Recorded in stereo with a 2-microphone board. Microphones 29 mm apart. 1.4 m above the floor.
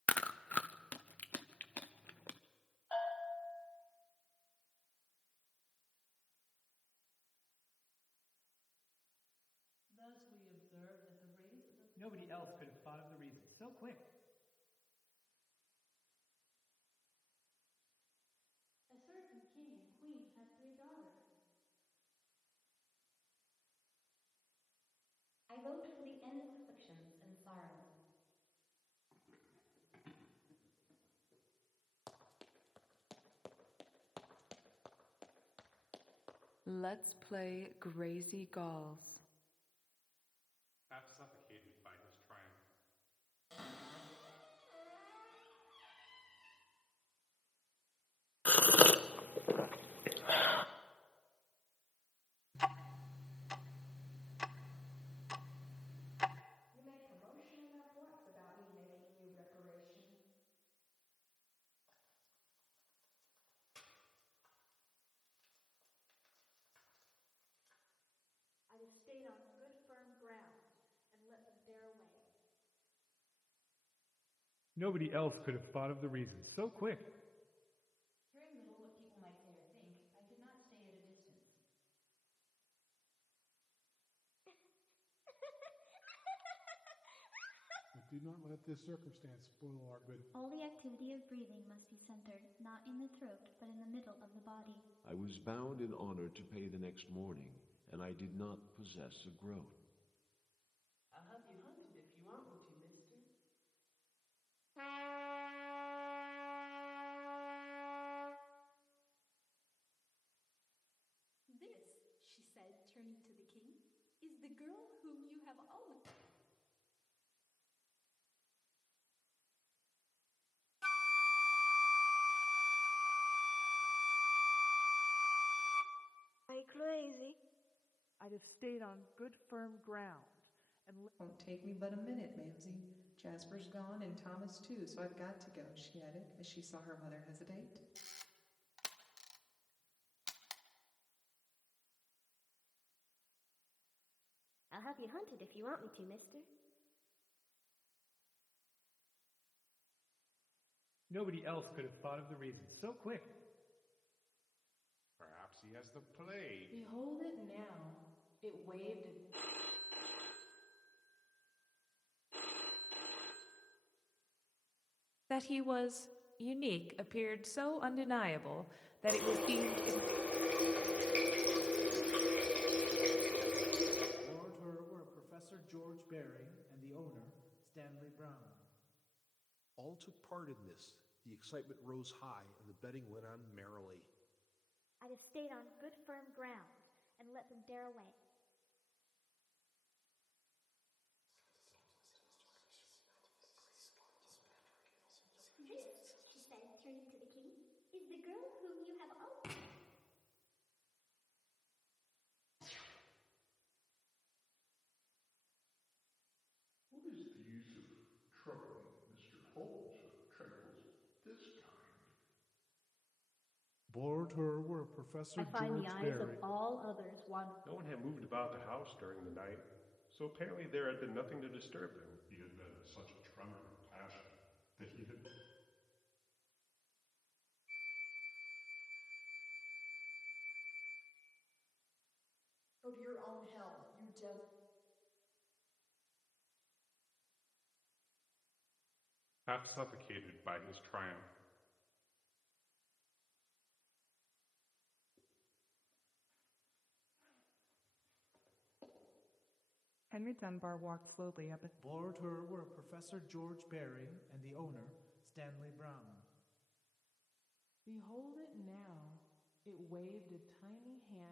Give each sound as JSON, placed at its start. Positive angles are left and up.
{"t": 0.1, "sound": "chewing", "side_deg": 65, "distance_m": 0.7}
{"t": 2.9, "sound": "a bell", "side_deg": 40, "distance_m": 8.5}
{"t": 9.9, "sound": "a woman speaking", "side_deg": -40, "distance_m": 6.5}
{"t": 12.0, "sound": "a man speaking", "side_deg": 80, "distance_m": 2.0}
{"t": 18.9, "sound": "a woman speaking", "side_deg": -40, "distance_m": 5.0}
{"t": 25.5, "sound": "a woman speaking", "side_deg": -60, "distance_m": 8.5}
{"t": 29.1, "sound": "running footsteps", "side_deg": -75, "distance_m": 7.5}
{"t": 32.1, "sound": "running footsteps", "side_deg": 5, "distance_m": 1.9}
{"t": 36.7, "sound": "a woman speaking", "side_deg": 40, "distance_m": 0.5}
{"t": 40.9, "sound": "a man speaking", "side_deg": -40, "distance_m": 4.0}
{"t": 43.5, "sound": "a cupboard door", "side_deg": 15, "distance_m": 6.0}
{"t": 48.5, "sound": "a gasp", "side_deg": 60, "distance_m": 0.7}
{"t": 52.5, "sound": "ticking", "side_deg": 15, "distance_m": 0.6}
{"t": 56.7, "sound": "a woman speaking", "side_deg": -40, "distance_m": 7.0}
{"t": 61.9, "sound": "frying", "side_deg": 25, "distance_m": 7.0}
{"t": 68.7, "sound": "a woman speaking", "side_deg": -85, "distance_m": 6.0}
{"t": 74.8, "sound": "a man speaking", "side_deg": -65, "distance_m": 0.8}
{"t": 78.3, "sound": "a woman speaking", "side_deg": -55, "distance_m": 9.5}
{"t": 84.5, "sound": "laughter", "side_deg": 50, "distance_m": 1.3}
{"t": 87.9, "sound": "a man speaking", "side_deg": 10, "distance_m": 1.1}
{"t": 90.3, "sound": "a woman speaking", "side_deg": -65, "distance_m": 2.0}
{"t": 95.0, "sound": "a man speaking", "side_deg": 45, "distance_m": 1.1}
{"t": 101.1, "sound": "a woman speaking", "side_deg": 55, "distance_m": 6.0}
{"t": 104.8, "sound": "a trumpet", "side_deg": -35, "distance_m": 2.0}
{"t": 111.5, "sound": "a woman speaking", "side_deg": -15, "distance_m": 2.5}
{"t": 116.0, "sound": "a gunshot", "side_deg": 15, "distance_m": 5.5}
{"t": 120.8, "sound": "a flute", "side_deg": 0, "distance_m": 1.2}
{"t": 126.5, "sound": "laughter", "side_deg": 65, "distance_m": 0.6}
{"t": 128.2, "sound": "a woman speaking", "side_deg": 75, "distance_m": 0.6}
{"t": 131.2, "sound": "a woman speaking", "side_deg": 5, "distance_m": 3.5}
{"t": 137.9, "sound": "a camera shutter", "side_deg": -25, "distance_m": 1.0}
{"t": 144.7, "sound": "a woman speaking", "side_deg": -65, "distance_m": 1.2}
{"t": 151.1, "sound": "a man speaking", "side_deg": -80, "distance_m": 1.5}
{"t": 155.2, "sound": "a man speaking", "side_deg": -40, "distance_m": 1.9}
{"t": 156.7, "sound": "a woman speaking", "side_deg": -35, "distance_m": 3.0}
{"t": 159.3, "sound": "a phone ringing", "side_deg": 55, "distance_m": 1.1}
{"t": 165.3, "sound": "a woman speaking", "side_deg": -10, "distance_m": 0.9}
{"t": 169.1, "sound": "a running tap", "side_deg": -65, "distance_m": 4.0}
{"t": 174.2, "sound": "a man speaking", "side_deg": -5, "distance_m": 2.0}
{"t": 179.8, "sound": "a man speaking", "side_deg": 5, "distance_m": 0.9}
{"t": 185.0, "sound": "a woman speaking", "side_deg": -70, "distance_m": 1.3}
{"t": 191.3, "sound": "whispering", "side_deg": 10, "distance_m": 4.5}
{"t": 195.6, "sound": "a woman speaking", "side_deg": -85, "distance_m": 4.5}
{"t": 199.4, "sound": "writing", "side_deg": -10, "distance_m": 5.5}
{"t": 202.6, "sound": "a gunshot", "side_deg": 25, "distance_m": 9.0}
{"t": 206.9, "sound": "a man speaking", "side_deg": -50, "distance_m": 7.0}
{"t": 213.9, "sound": "a man speaking", "side_deg": -15, "distance_m": 0.7}
{"t": 215.4, "sound": "a woman speaking", "side_deg": 60, "distance_m": 1.6}
{"t": 217.7, "sound": "a man speaking", "side_deg": -40, "distance_m": 2.0}
{"t": 222.3, "sound": "a man speaking", "side_deg": 30, "distance_m": 8.0}
{"t": 225.2, "sound": "a piano", "side_deg": -80, "distance_m": 6.5}
{"t": 227.7, "sound": "a flute", "side_deg": -20, "distance_m": 2.0}
{"t": 232.8, "sound": "a woman speaking", "side_deg": 10, "distance_m": 7.5}
{"t": 239.5, "sound": "a man speaking", "side_deg": -50, "distance_m": 1.6}
{"t": 245.2, "sound": "a zipper", "side_deg": -70, "distance_m": 3.5}
{"t": 250.1, "sound": "a woman speaking", "side_deg": -60, "distance_m": 0.8}
{"t": 251.8, "sound": "a man speaking", "side_deg": -15, "distance_m": 1.6}
{"t": 257.9, "sound": "a woman speaking", "side_deg": -40, "distance_m": 1.3}